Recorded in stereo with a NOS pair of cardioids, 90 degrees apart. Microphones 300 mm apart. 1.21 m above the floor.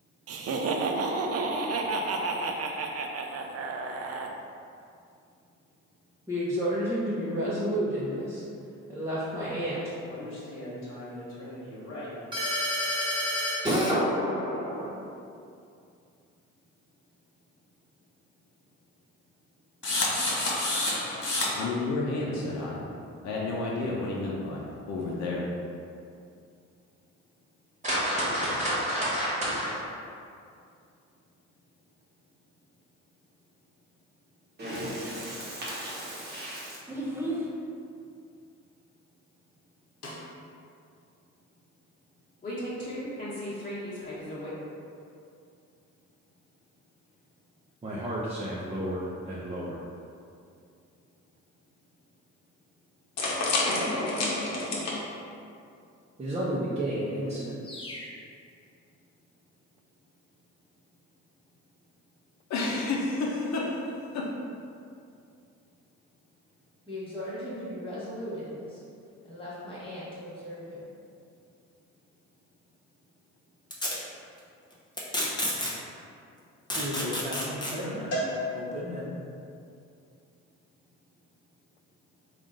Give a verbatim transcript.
We exhorted him to be resolute in this, and left my aunt to understand time and eternity aright. Over your hand, said I. I had no idea what he meant by over there. We take two and see three newspapers a week. My heart sank lower and lower. It is only the beginning of innocence. We exhorted him to be resolute in this, and left my aunt to observe him.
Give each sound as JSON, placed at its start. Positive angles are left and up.
{"t": 0.3, "sound": "laughter", "azimuth_deg": -60, "distance_m": 0.5}
{"t": 6.3, "sound": "a woman speaking", "azimuth_deg": -10, "distance_m": 0.8}
{"t": 10.0, "sound": "a man speaking", "azimuth_deg": 45, "distance_m": 1.4}
{"t": 12.3, "sound": "a ringtone", "azimuth_deg": -15, "distance_m": 1.2}
{"t": 13.7, "sound": "a drill", "azimuth_deg": -15, "distance_m": 1.5}
{"t": 19.8, "sound": "a drill", "azimuth_deg": 40, "distance_m": 1.8}
{"t": 21.6, "sound": "a man speaking", "azimuth_deg": 65, "distance_m": 0.7}
{"t": 27.8, "sound": "a whoosh", "azimuth_deg": -25, "distance_m": 1.4}
{"t": 34.6, "sound": "breathing", "azimuth_deg": -35, "distance_m": 1.0}
{"t": 36.9, "sound": "a child speaking", "azimuth_deg": -10, "distance_m": 0.6}
{"t": 40.0, "sound": "a snare drum", "azimuth_deg": 60, "distance_m": 0.9}
{"t": 42.4, "sound": "a woman speaking", "azimuth_deg": 30, "distance_m": 1.3}
{"t": 47.8, "sound": "a man speaking", "azimuth_deg": -20, "distance_m": 0.6}
{"t": 53.2, "sound": "a rattle", "azimuth_deg": 65, "distance_m": 0.9}
{"t": 56.2, "sound": "a man speaking", "azimuth_deg": -20, "distance_m": 0.7}
{"t": 57.6, "sound": "a bird", "azimuth_deg": 20, "distance_m": 0.6}
{"t": 62.5, "sound": "a giggle", "azimuth_deg": 65, "distance_m": 0.7}
{"t": 66.9, "sound": "a woman speaking", "azimuth_deg": 20, "distance_m": 1.6}
{"t": 73.7, "sound": "tape being pulled", "azimuth_deg": 15, "distance_m": 0.8}
{"t": 76.8, "sound": "a man speaking", "azimuth_deg": -25, "distance_m": 1.0}
{"t": 78.1, "sound": "a cowbell", "azimuth_deg": 40, "distance_m": 1.2}